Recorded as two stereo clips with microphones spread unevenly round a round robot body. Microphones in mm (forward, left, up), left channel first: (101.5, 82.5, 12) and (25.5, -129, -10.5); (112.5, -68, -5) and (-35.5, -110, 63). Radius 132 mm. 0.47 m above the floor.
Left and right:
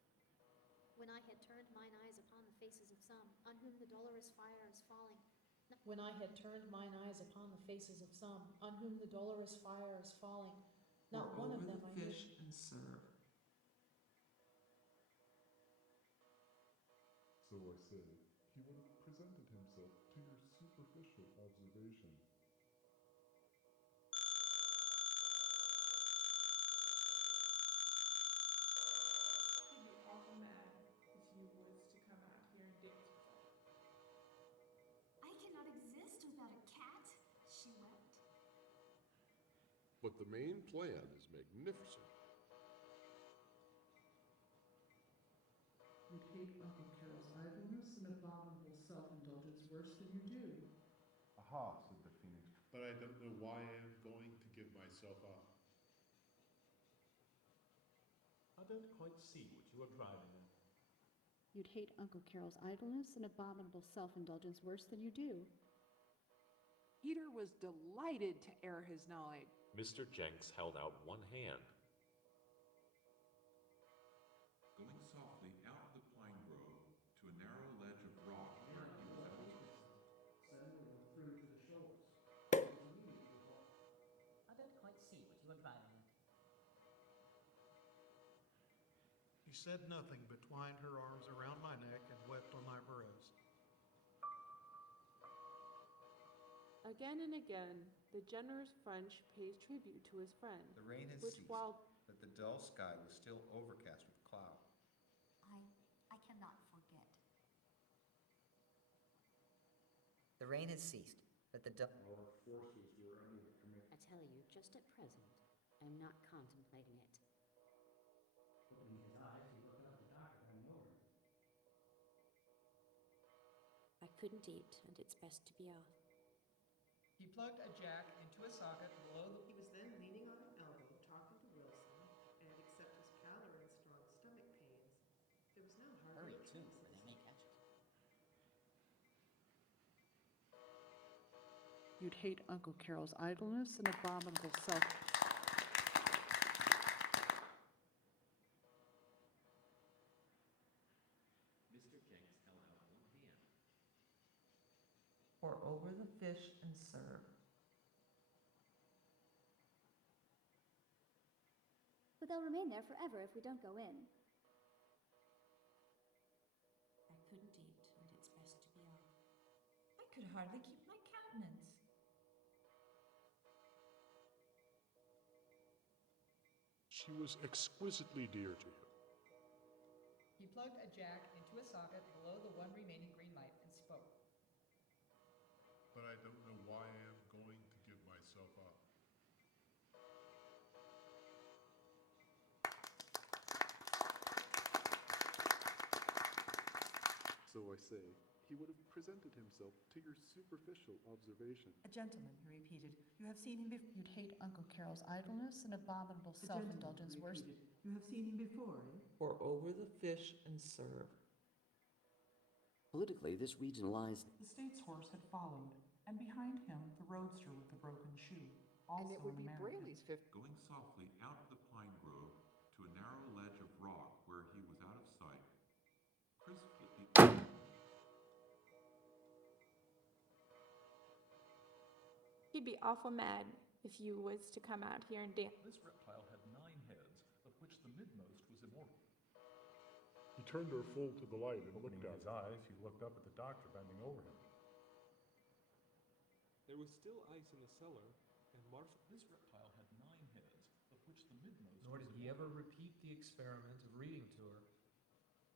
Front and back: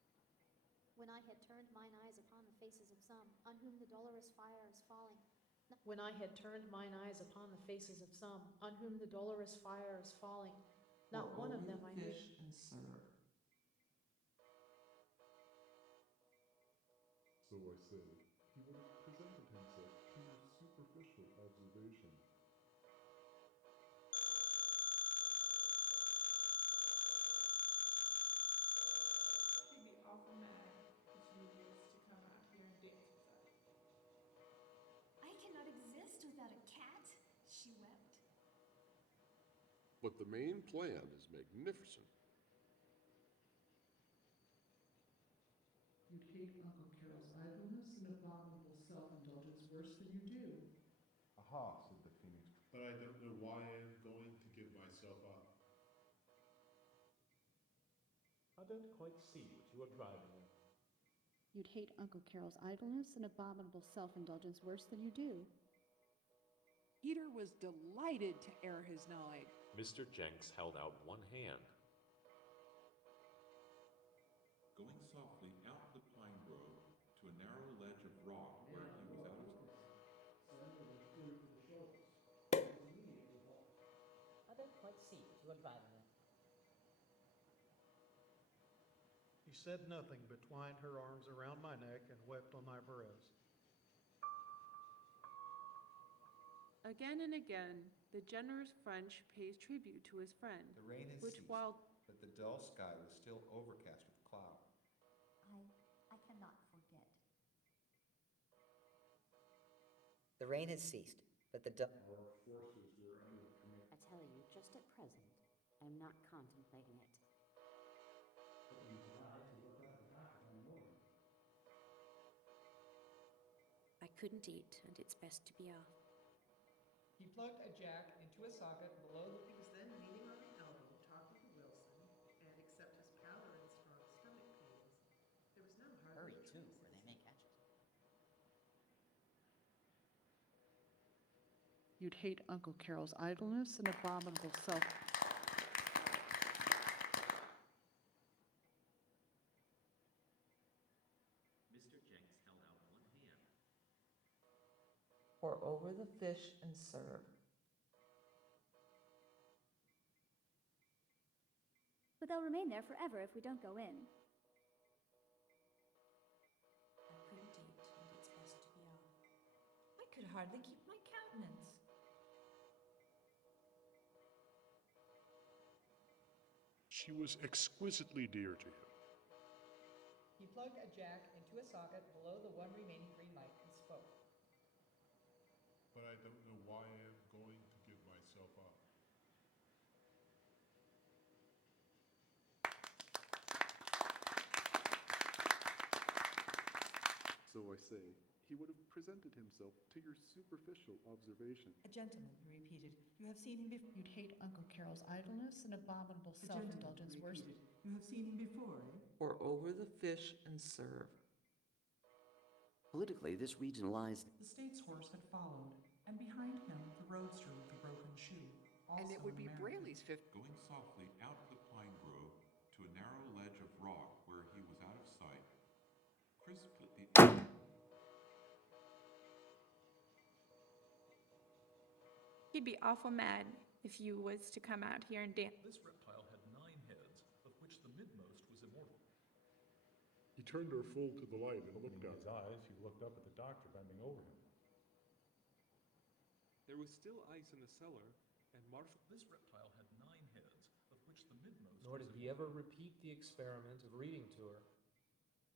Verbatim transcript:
When I had turned mine eyes upon the faces of some, on whom the dolorous fire is falling. When I had turned mine eyes upon the faces of some, on whom the dolorous fire is falling, not one of them I knew. Fished and served. So I said, he would have presented himself to your superficial observation. He'd be awful mad if you used to come out here and dance with us. I cannot exist without a cat, she wept. But the main plan is magnificent. Repeat Uncle Carol's idleness and abominable self-indulgence worse than you do. Aha, said the Phoenix. But I don't know why I am going to give myself up. I don't quite see what you are driving at. You'd hate Uncle Carol's idleness and abominable self-indulgence worse than you do. Peter was delighted to air his knowledge. Mister Jenks held out one hand. Going softly out of the pine grove to a narrow ledge of rock where he was out. I don't quite see what you are driving at. He said nothing, but twined her arms around my neck and wept on my burrows. Again and again, the generous French pays tribute to his friend. The rain had which ceased, while but the dull sky was still overcast with cloud. I, I cannot forget. The rain had ceased, but the dull... Our forces were under command. I tell you, just at present, I am not contemplating it. You decide to look up the doctor in the morning. I couldn't eat, and it's best to be off. He plugged a jack into a socket below the... He was then leaning on an elbow, talking to Wilson, and except his pallor and strong stomach pains, there was no hard... Hurry, too, or they may catch us. You'd hate Uncle Carol's idleness and abominable self... Mister Jenks held out one hand. Pour over the fish and serve. But they'll remain there forever if we don't go in. I couldn't eat, and it's best to be off. I could hardly keep my countenance. She was exquisitely dear to him. He plugged a jack into a socket below the one remaining green light and spoke. But I don't know why I am going to give myself up. So I say, he would have presented himself to your superficial observation. A gentleman, he repeated. You have seen him before. You'd hate Uncle Carol's idleness and abominable self-indulgence worse. You have seen him before. Pour over the fish and serve. Politically, this region lies... The state's horse had followed, and behind him, the roadster with the broken shoe. And it would be Braley's fifth... Going softly out of the pine grove to a narrow ledge of rock where he was out of sight, crisped at the... He'd be awful mad if you was to come out here and dance. This reptile had nine heads, of which the midmost was immortal. He turned her full to the light and looked at his eyes. He looked up at the doctor bending over him. There was still ice in the cellar, and Martha... This reptile had nine heads, of which the midmost Nor did he ever repeat the experiment of reading to her.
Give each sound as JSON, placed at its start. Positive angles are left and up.
{"t": 1.0, "sound": "a woman speaking", "azimuth_deg": 105, "distance_m": 1.5}
{"t": 5.8, "sound": "a woman speaking", "azimuth_deg": -50, "distance_m": 2.5}
{"t": 11.1, "sound": "a woman speaking", "azimuth_deg": 120, "distance_m": 4.0}
{"t": 17.4, "sound": "a man speaking", "azimuth_deg": 135, "distance_m": 1.9}
{"t": 24.1, "sound": "a phone ringing", "azimuth_deg": 30, "distance_m": 1.9}
{"t": 29.7, "sound": "a woman speaking", "azimuth_deg": -40, "distance_m": 10.0}
{"t": 35.2, "sound": "a woman speaking", "azimuth_deg": -120, "distance_m": 5.0}
{"t": 40.0, "sound": "a man speaking", "azimuth_deg": -135, "distance_m": 1.1}
{"t": 46.1, "sound": "a woman speaking", "azimuth_deg": -5, "distance_m": 8.5}
{"t": 51.4, "sound": "a man speaking", "azimuth_deg": -25, "distance_m": 3.0}
{"t": 52.7, "sound": "a man speaking", "azimuth_deg": -20, "distance_m": 8.5}
{"t": 58.6, "sound": "a man speaking", "azimuth_deg": 95, "distance_m": 2.0}
{"t": 61.5, "sound": "a woman speaking", "azimuth_deg": 115, "distance_m": 0.7}
{"t": 67.0, "sound": "a woman speaking", "azimuth_deg": -175, "distance_m": 0.7}
{"t": 69.7, "sound": "a man speaking", "azimuth_deg": 0, "distance_m": 1.9}
{"t": 74.8, "sound": "a man speaking", "azimuth_deg": -115, "distance_m": 8.0}
{"t": 78.6, "sound": "a man speaking", "azimuth_deg": 55, "distance_m": 8.5}
{"t": 82.5, "sound": "a pop", "azimuth_deg": 10, "distance_m": 0.9}
{"t": 84.5, "sound": "a man speaking", "azimuth_deg": -105, "distance_m": 2.5}
{"t": 89.5, "sound": "a man speaking", "azimuth_deg": 95, "distance_m": 1.7}
{"t": 94.2, "sound": "a piano", "azimuth_deg": 170, "distance_m": 1.0}
{"t": 96.8, "sound": "a woman speaking", "azimuth_deg": -165, "distance_m": 0.9}
{"t": 100.8, "sound": "a man speaking", "azimuth_deg": 40, "distance_m": 3.0}
{"t": 105.4, "sound": "a woman speaking", "azimuth_deg": 85, "distance_m": 3.0}
{"t": 110.4, "sound": "a man speaking", "azimuth_deg": -110, "distance_m": 1.7}
{"t": 112.0, "sound": "a man speaking", "azimuth_deg": 20, "distance_m": 7.0}
{"t": 113.9, "sound": "a woman speaking", "azimuth_deg": 45, "distance_m": 1.5}
{"t": 118.7, "sound": "a man speaking", "azimuth_deg": 60, "distance_m": 8.5}
{"t": 124.0, "sound": "a woman speaking", "azimuth_deg": -150, "distance_m": 1.0}
{"t": 127.2, "sound": "a woman speaking", "azimuth_deg": 50, "distance_m": 3.5}
{"t": 129.5, "sound": "a woman speaking", "azimuth_deg": 15, "distance_m": 6.0}
{"t": 136.2, "sound": "a man speaking", "azimuth_deg": -40, "distance_m": 3.0}
{"t": 142.0, "sound": "a woman speaking", "azimuth_deg": -15, "distance_m": 0.7}
{"t": 143.8, "sound": "a clap", "azimuth_deg": 35, "distance_m": 2.5}
{"t": 151.7, "sound": "a man speaking", "azimuth_deg": -170, "distance_m": 7.0}
{"t": 155.4, "sound": "a woman speaking", "azimuth_deg": -95, "distance_m": 2.0}
{"t": 162.2, "sound": "a woman speaking", "azimuth_deg": -60, "distance_m": 0.9}
{"t": 167.1, "sound": "a woman speaking", "azimuth_deg": -45, "distance_m": 4.5}
{"t": 170.0, "sound": "a woman speaking", "azimuth_deg": -155, "distance_m": 2.0}
{"t": 176.9, "sound": "a man speaking", "azimuth_deg": -135, "distance_m": 0.8}
{"t": 180.4, "sound": "a woman speaking", "azimuth_deg": 125, "distance_m": 2.5}
{"t": 185.9, "sound": "a man speaking", "azimuth_deg": 45, "distance_m": 2.5}
{"t": 192.6, "sound": "a clap", "azimuth_deg": 5, "distance_m": 0.9}
{"t": 197.5, "sound": "a man speaking", "azimuth_deg": -40, "distance_m": 1.3}
{"t": 201.8, "sound": "a woman speaking", "azimuth_deg": -15, "distance_m": 3.0}
{"t": 203.9, "sound": "a woman speaking", "azimuth_deg": -5, "distance_m": 2.5}
{"t": 206.4, "sound": "a woman speaking", "azimuth_deg": 165, "distance_m": 4.5}
{"t": 209.2, "sound": "a woman speaking", "azimuth_deg": -155, "distance_m": 1.2}
{"t": 212.9, "sound": "a man speaking", "azimuth_deg": 15, "distance_m": 0.9}
{"t": 214.4, "sound": "a woman speaking", "azimuth_deg": 155, "distance_m": 4.0}
{"t": 219.0, "sound": "a woman speaking", "azimuth_deg": -175, "distance_m": 0.9}
{"t": 220.3, "sound": "a man speaking", "azimuth_deg": -145, "distance_m": 5.0}
{"t": 227.2, "sound": "a door slam", "azimuth_deg": -35, "distance_m": 0.6}
{"t": 232.5, "sound": "a woman speaking", "azimuth_deg": -160, "distance_m": 0.8}
{"t": 235.6, "sound": "a man speaking", "azimuth_deg": 170, "distance_m": 3.0}
{"t": 240.4, "sound": "a man speaking", "azimuth_deg": 160, "distance_m": 1.7}
{"t": 241.7, "sound": "a man speaking", "azimuth_deg": -10, "distance_m": 2.0}
{"t": 246.7, "sound": "a man speaking", "azimuth_deg": -145, "distance_m": 1.2}
{"t": 249.1, "sound": "a man speaking", "azimuth_deg": 180, "distance_m": 3.0}
{"t": 251.8, "sound": "a man speaking", "azimuth_deg": -100, "distance_m": 1.9}